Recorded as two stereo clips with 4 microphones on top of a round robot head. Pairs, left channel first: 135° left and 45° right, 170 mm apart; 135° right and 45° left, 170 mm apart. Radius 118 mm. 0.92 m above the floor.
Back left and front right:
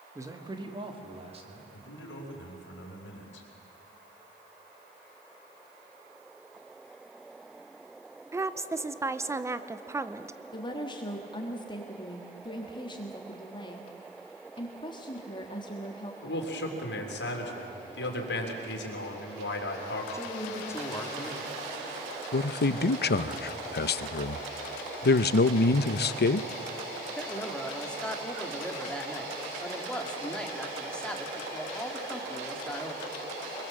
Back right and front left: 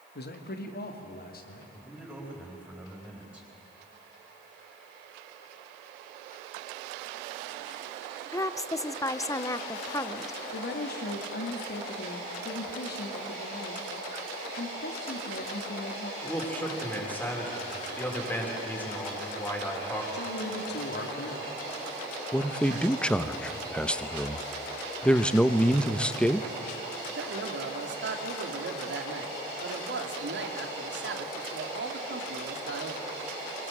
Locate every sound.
0.1 s a man speaking: 120° right, 1.8 m; by 1.6 s 100° right, 3.5 m
1.7 s a man speaking: 130° left, 4.5 m
8.3 s a woman speaking: 95° right, 0.9 m
10.5 s a woman speaking: 160° right, 1.5 m
16.2 s a man speaking: 145° left, 3.5 m
20.1 s a man speaking: 150° right, 2.5 m
22.3 s a man speaking: 145° left, 0.8 m
27.2 s a man speaking: 50° left, 2 m